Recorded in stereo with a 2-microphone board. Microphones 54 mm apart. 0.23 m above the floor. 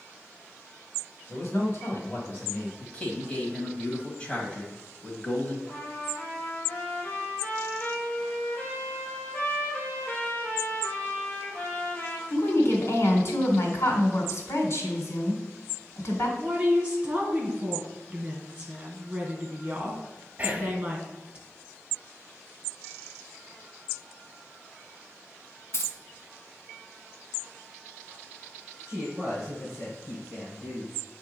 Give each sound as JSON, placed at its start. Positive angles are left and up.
{"t": 1.3, "sound": "a man speaking", "side_deg": 40, "distance_m": 1.9}
{"t": 2.8, "sound": "a man speaking", "side_deg": 20, "distance_m": 1.5}
{"t": 5.7, "sound": "a trumpet", "side_deg": 25, "distance_m": 2.5}
{"t": 12.3, "sound": "a woman speaking", "side_deg": 55, "distance_m": 1.9}
{"t": 16.4, "sound": "a woman speaking", "side_deg": -20, "distance_m": 2.0}
{"t": 20.4, "sound": "whispering", "side_deg": -30, "distance_m": 1.1}
{"t": 25.7, "sound": "keys jangling", "side_deg": 50, "distance_m": 1.3}
{"t": 28.9, "sound": "a woman speaking", "side_deg": -15, "distance_m": 1.9}